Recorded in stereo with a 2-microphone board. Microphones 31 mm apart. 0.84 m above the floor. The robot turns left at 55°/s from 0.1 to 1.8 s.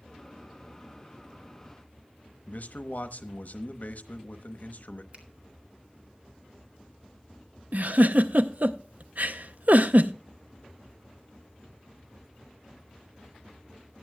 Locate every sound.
2.5 s a man speaking: 55° left (ahead or behind), 0.9 m
5.1 s a finger snap: 35° right (ahead or behind), 2 m
7.7 s a giggle: 60° right (ahead or behind), 0.6 m